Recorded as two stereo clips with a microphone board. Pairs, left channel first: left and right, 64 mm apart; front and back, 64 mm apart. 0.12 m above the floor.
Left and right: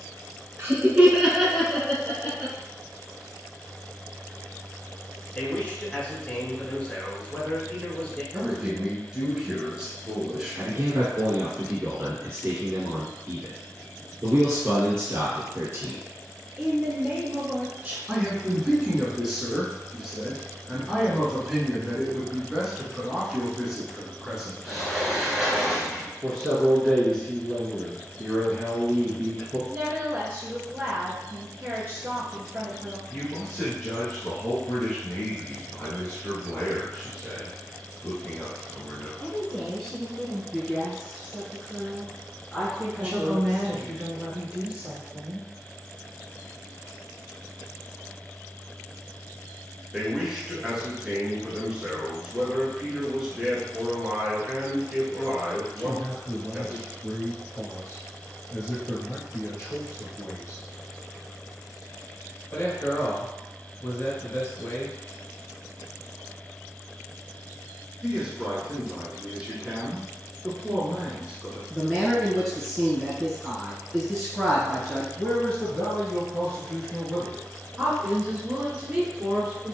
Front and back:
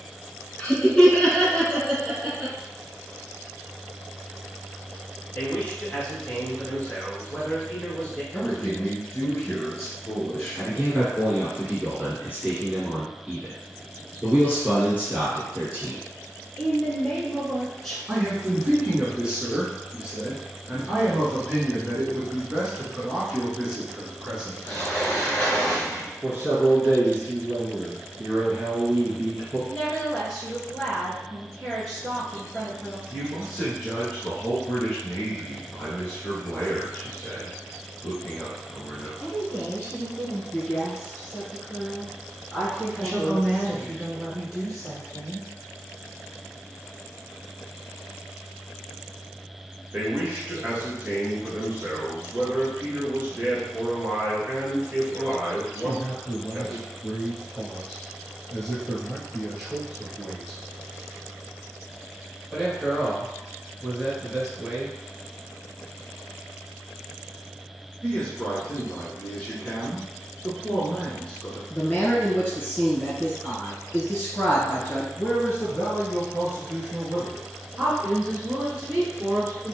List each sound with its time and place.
0.6 s laughter: 60° right, 1.3 m; by 2.5 s 95° left, 1.4 m
5.3 s a man speaking: 40° left, 1.4 m
8.3 s a man speaking: 15° right, 1.3 m
10.6 s a man speaking: 120° right, 2.0 m
16.6 s a woman speaking: 75° right, 1.4 m
18.1 s a man speaking: 165° right, 1.2 m
24.6 s a sliding door: 5° right, 1.7 m
26.2 s a man speaking: 175° left, 1.5 m
29.7 s a woman speaking: 75° right, 1.2 m
33.1 s a man speaking: 50° left, 1.5 m
39.2 s a woman speaking: 10° left, 1.4 m
40.5 s a woman speaking: 25° left, 1.7 m
43.0 s a woman speaking: 65° right, 1.3 m
49.9 s a man speaking: 160° right, 1.2 m
55.8 s a man speaking: 85° left, 1.7 m
62.5 s a man speaking: 85° left, 1.9 m
68.0 s a man speaking: 45° right, 1.1 m
71.7 s a man speaking: 10° left, 1.8 m
75.2 s a man speaking: 30° left, 2.0 m
77.8 s a woman speaking: 125° right, 1.8 m